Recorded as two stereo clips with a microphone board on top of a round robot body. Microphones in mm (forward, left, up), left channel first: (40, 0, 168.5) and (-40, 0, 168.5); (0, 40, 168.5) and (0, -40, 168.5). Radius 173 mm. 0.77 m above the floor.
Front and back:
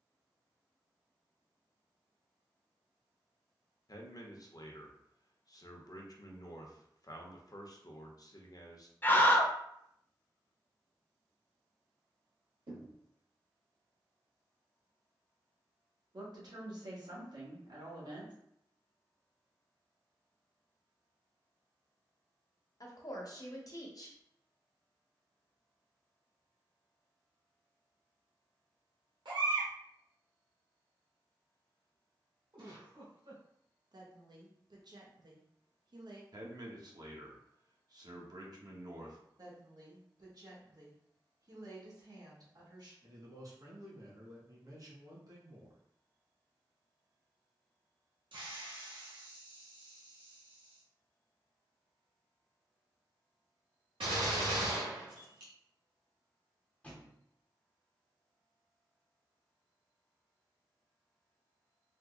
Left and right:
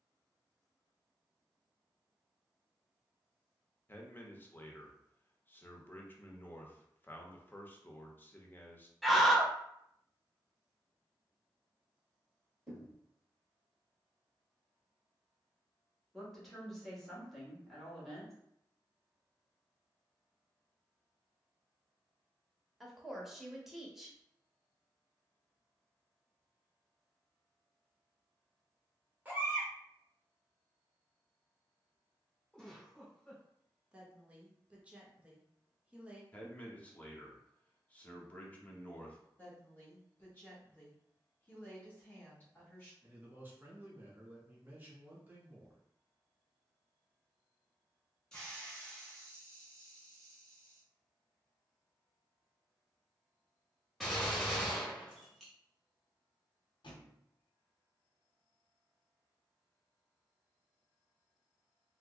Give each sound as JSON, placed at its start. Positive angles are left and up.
{"t": 3.9, "sound": "a man speaking", "azimuth_deg": 25, "distance_m": 0.9}
{"t": 9.0, "sound": "a scream", "azimuth_deg": 0, "distance_m": 0.7}
{"t": 12.7, "sound": "a thud", "azimuth_deg": -175, "distance_m": 1.5}
{"t": 16.1, "sound": "a woman speaking", "azimuth_deg": 180, "distance_m": 1.8}
{"t": 22.8, "sound": "a woman speaking", "azimuth_deg": -5, "distance_m": 1.3}
{"t": 29.2, "sound": "a baby crying", "azimuth_deg": -160, "distance_m": 1.0}
{"t": 32.5, "sound": "a giggle", "azimuth_deg": 170, "distance_m": 1.9}
{"t": 33.9, "sound": "a woman speaking", "azimuth_deg": -165, "distance_m": 1.0}
{"t": 36.3, "sound": "a man speaking", "azimuth_deg": 160, "distance_m": 1.1}
{"t": 39.4, "sound": "a woman speaking", "azimuth_deg": 155, "distance_m": 2.0}
{"t": 43.0, "sound": "a man speaking", "azimuth_deg": -155, "distance_m": 1.6}
{"t": 48.3, "sound": "a hiss", "azimuth_deg": 170, "distance_m": 1.1}
{"t": 54.0, "sound": "a gunshot", "azimuth_deg": 175, "distance_m": 0.6}
{"t": 56.8, "sound": "a thud", "azimuth_deg": 75, "distance_m": 0.5}